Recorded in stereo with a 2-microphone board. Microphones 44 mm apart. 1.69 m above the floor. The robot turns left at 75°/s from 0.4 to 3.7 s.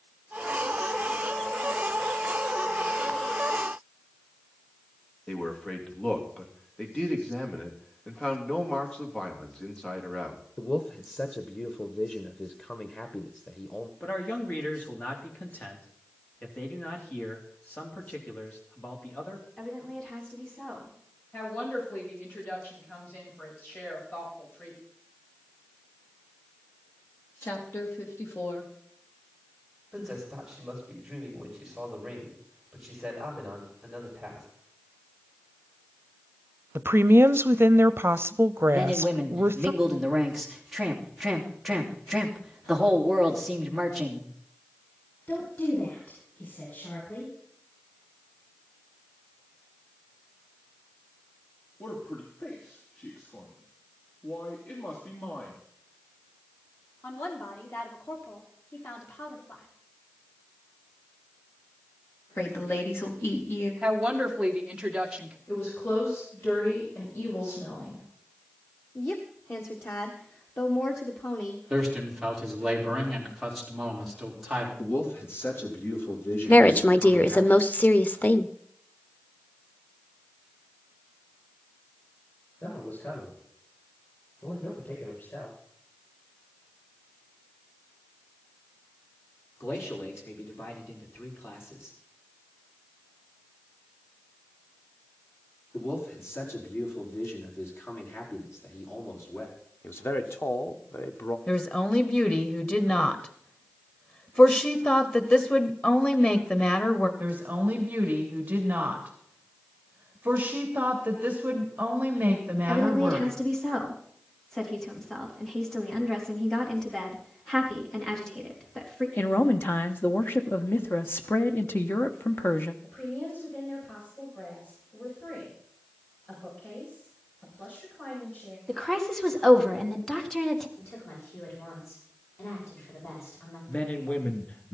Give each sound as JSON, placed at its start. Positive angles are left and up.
{"t": 5.3, "sound": "a man speaking", "side_deg": 20, "distance_m": 2.5}
{"t": 10.6, "sound": "a man speaking", "side_deg": 35, "distance_m": 1.0}
{"t": 14.0, "sound": "a man speaking", "side_deg": 45, "distance_m": 3.0}
{"t": 19.6, "sound": "a woman speaking", "side_deg": 25, "distance_m": 6.0}
{"t": 21.3, "sound": "a woman speaking", "side_deg": 45, "distance_m": 7.5}
{"t": 27.4, "sound": "a woman speaking", "side_deg": 75, "distance_m": 3.0}
{"t": 29.9, "sound": "a man speaking", "side_deg": 0, "distance_m": 5.5}
{"t": 36.8, "sound": "a woman speaking", "side_deg": -65, "distance_m": 0.5}
{"t": 38.7, "sound": "a man speaking", "side_deg": 0, "distance_m": 3.0}
{"t": 45.3, "sound": "a woman speaking", "side_deg": 55, "distance_m": 5.5}
{"t": 51.8, "sound": "a man speaking", "side_deg": 75, "distance_m": 2.5}
{"t": 57.0, "sound": "a woman speaking", "side_deg": 80, "distance_m": 3.5}
{"t": 62.4, "sound": "a woman speaking", "side_deg": 70, "distance_m": 3.0}
{"t": 63.8, "sound": "a woman speaking", "side_deg": -15, "distance_m": 2.0}
{"t": 65.5, "sound": "a woman speaking", "side_deg": 75, "distance_m": 7.0}
{"t": 69.0, "sound": "a woman speaking", "side_deg": 70, "distance_m": 1.5}
{"t": 71.7, "sound": "a man speaking", "side_deg": 0, "distance_m": 4.5}
{"t": 74.8, "sound": "a man speaking", "side_deg": 65, "distance_m": 3.0}
{"t": 76.5, "sound": "a woman speaking", "side_deg": 40, "distance_m": 0.7}
{"t": 82.6, "sound": "a man speaking", "side_deg": 50, "distance_m": 7.0}
{"t": 89.6, "sound": "a man speaking", "side_deg": 80, "distance_m": 4.5}
{"t": 95.7, "sound": "a man speaking", "side_deg": 85, "distance_m": 4.5}
{"t": 99.8, "sound": "a man speaking", "side_deg": 65, "distance_m": 1.2}
{"t": 101.5, "sound": "a woman speaking", "side_deg": 35, "distance_m": 0.9}
{"t": 107.2, "sound": "a woman speaking", "side_deg": -40, "distance_m": 2.5}
{"t": 112.7, "sound": "a woman speaking", "side_deg": 10, "distance_m": 3.0}
{"t": 119.2, "sound": "a woman speaking", "side_deg": 60, "distance_m": 1.1}
{"t": 122.8, "sound": "a woman speaking", "side_deg": 40, "distance_m": 6.5}
{"t": 128.7, "sound": "a woman speaking", "side_deg": 10, "distance_m": 1.8}
{"t": 130.8, "sound": "a woman speaking", "side_deg": 85, "distance_m": 7.5}
{"t": 133.7, "sound": "a man speaking", "side_deg": 40, "distance_m": 2.5}